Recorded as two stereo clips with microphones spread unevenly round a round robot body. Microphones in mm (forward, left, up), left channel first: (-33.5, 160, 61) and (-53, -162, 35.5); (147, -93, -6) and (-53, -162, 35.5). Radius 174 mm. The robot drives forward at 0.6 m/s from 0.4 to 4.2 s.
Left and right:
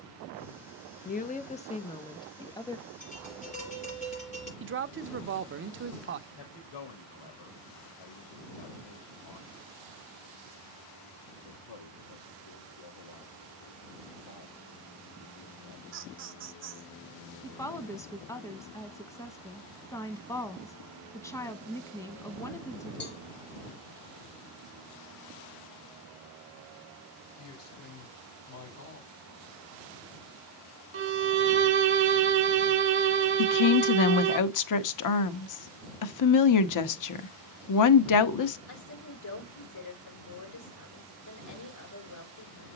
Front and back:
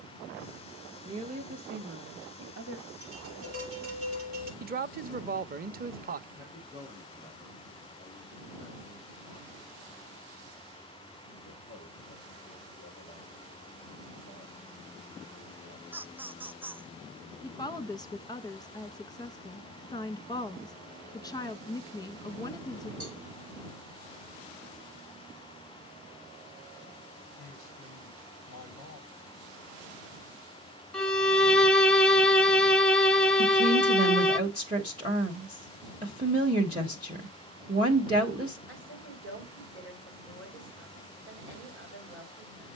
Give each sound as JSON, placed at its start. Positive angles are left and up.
{"t": 1.1, "sound": "a woman speaking", "azimuth_deg": 120, "distance_m": 0.7}
{"t": 3.0, "sound": "tapping", "azimuth_deg": 155, "distance_m": 5.5}
{"t": 4.6, "sound": "a man speaking", "azimuth_deg": -115, "distance_m": 0.5}
{"t": 6.4, "sound": "a man speaking", "azimuth_deg": 95, "distance_m": 2.0}
{"t": 11.4, "sound": "a man speaking", "azimuth_deg": 75, "distance_m": 2.5}
{"t": 15.9, "sound": "laughter", "azimuth_deg": -70, "distance_m": 0.8}
{"t": 17.4, "sound": "a woman speaking", "azimuth_deg": 5, "distance_m": 0.7}
{"t": 23.0, "sound": "a cowbell", "azimuth_deg": 145, "distance_m": 2.0}
{"t": 27.4, "sound": "a man speaking", "azimuth_deg": 130, "distance_m": 4.5}
{"t": 30.9, "sound": "a violin", "azimuth_deg": -90, "distance_m": 0.6}
{"t": 33.4, "sound": "a woman speaking", "azimuth_deg": 120, "distance_m": 1.0}
{"t": 38.7, "sound": "a woman speaking", "azimuth_deg": 125, "distance_m": 3.5}